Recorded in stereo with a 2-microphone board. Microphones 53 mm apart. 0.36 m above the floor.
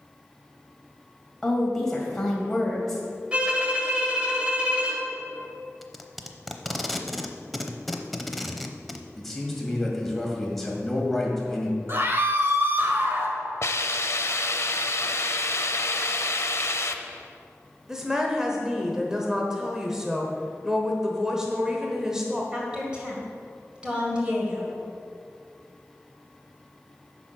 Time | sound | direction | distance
1.4 | a woman speaking | 10° left (ahead or behind) | 2 m
3.3 | a violin | 20° right (ahead or behind) | 1.5 m
5.8 | tape being pulled | centre (ahead or behind) | 0.6 m
9.2 | a man speaking | 5° left (ahead or behind) | 1.8 m
11.9 | a scream | 45° right (ahead or behind) | 1.4 m
13.6 | a hiss | 55° left (ahead or behind) | 0.5 m
17.9 | a woman speaking | 10° right (ahead or behind) | 1.0 m
22.5 | a woman speaking | 20° right (ahead or behind) | 2 m